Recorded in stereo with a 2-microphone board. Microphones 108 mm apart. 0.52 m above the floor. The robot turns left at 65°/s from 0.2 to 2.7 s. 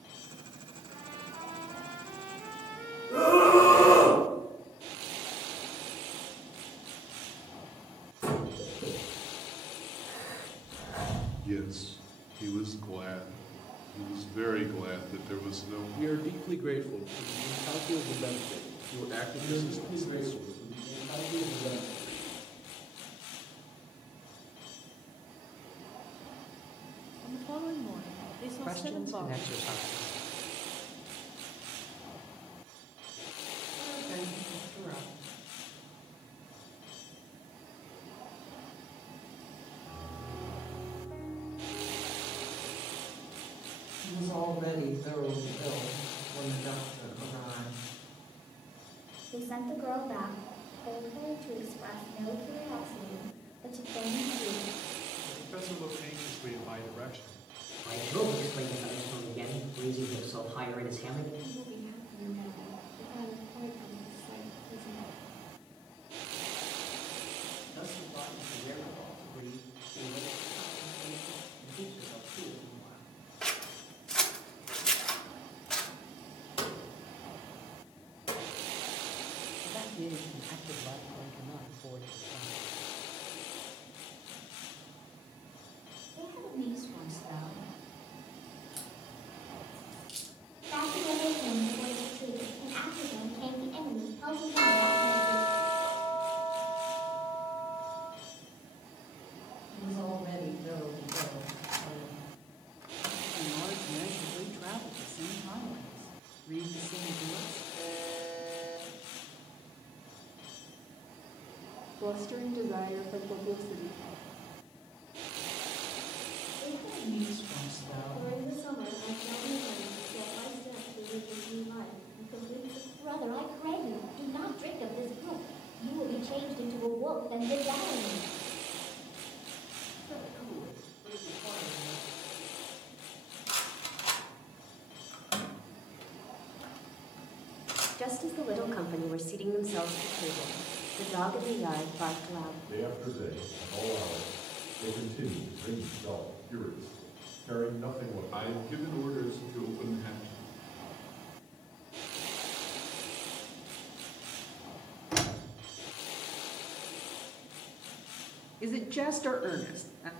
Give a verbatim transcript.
Yes, he was glad. He was very glad that there was no... We are deeply grateful for the incalculable benefit your active assistance has. On the following morning, they saw Questions seven and exercise. He was already thoroughly ill when the doctor arrived. They sent the girl back, told her to express no curiosity, but to claim the truth. The professor looked anxiously in my direction. I drove this plane to Featherstone again, raising himself higher in his hammock. He will be happy in heaven. The kind of point on his sight is enough. Thus the thought is the wherewithal to breathe, to live, and teach yourself too as you are. The fact is, an active life one cannot afford to try. They had at least once, though. Back together came the voice of truth, and after them came the enemy, helping them walk in the He was already thoroughly ill. And large measurably traveled the same highways, read the same books. Blustering desire for publicity. They had news once, though. During the summer, I found the money step by step to live a new life and complete it. Brother, I pray you, do not drink of this brook. You will be changed into a wolf and devour me. Very cool, but it's required. Just as the little company were seating themselves at the table, the dog in the yard barked loud. Day after day, at all hours, they continued to drink themselves furiously, caring nothing what I have given orders to open the hatch. Is it jest or earnest?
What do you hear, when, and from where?
0.9 s a trumpet: 70° right, 1.7 m; by 4.1 s 175° left, 1.7 m
3.1 s a scream: 35° left (ahead or behind), 2.5 m
8.2 s breathing: 25° left (ahead or behind), 1.9 m
11.4 s a man speaking: 5° right (ahead or behind), 0.8 m
15.9 s a man speaking: 10° left (ahead or behind), 0.9 m
19.4 s a man speaking: 55° left (ahead or behind), 3 m
22.1 s whispering: 60° left (ahead or behind), 1.9 m
27.2 s a woman speaking: centre (ahead or behind), 0.7 m
28.6 s a man speaking: 15° left (ahead or behind), 0.7 m
33.8 s a woman speaking: 10° right (ahead or behind), 3 m
39.9 s a piano: 10° left (ahead or behind), 2 m
44.0 s a woman speaking: 40° left (ahead or behind), 3 m
49.3 s a woman speaking: centre (ahead or behind), 1.9 m
55.3 s a man speaking: centre (ahead or behind), 1.0 m
57.9 s a man speaking: 10° right (ahead or behind), 2 m
61.4 s a woman speaking: 40° right (ahead or behind), 1.5 m
67.7 s a man speaking: 40° left (ahead or behind), 2.5 m
73.4 s scissors: 5° left (ahead or behind), 1.0 m
76.6 s hammering: 60° left (ahead or behind), 2.5 m
79.6 s a man speaking: 10° right (ahead or behind), 0.8 m
86.2 s a woman speaking: 40° right (ahead or behind), 2.5 m
88.7 s a crack: centre (ahead or behind), 1.8 m
90.7 s a woman speaking: 5° right (ahead or behind), 3.5 m
94.5 s a bell: 85° left, 4 m
99.7 s a woman speaking: 15° left (ahead or behind), 2 m
101.1 s a rattle: 30° right (ahead or behind), 0.8 m
103.3 s a woman speaking: 20° right (ahead or behind), 0.8 m
107.8 s a buzzer: 15° left (ahead or behind), 1.7 m
112.0 s a woman speaking: 35° right (ahead or behind), 0.8 m
116.6 s a woman speaking: 65° left (ahead or behind), 2 m
118.1 s a woman speaking: 50° left (ahead or behind), 1.7 m
123.0 s a woman speaking: 55° right (ahead or behind), 1.7 m
130.0 s a man speaking: 30° left (ahead or behind), 1.4 m
133.5 s a rattle: 65° left (ahead or behind), 1.1 m
138.0 s a woman speaking: 10° left (ahead or behind), 1.0 m
142.7 s a man speaking: 35° right (ahead or behind), 3 m
148.3 s a man speaking: 20° left (ahead or behind), 2 m
155.1 s a door slam: 5° left (ahead or behind), 0.9 m
158.6 s a woman speaking: 10° left (ahead or behind), 0.6 m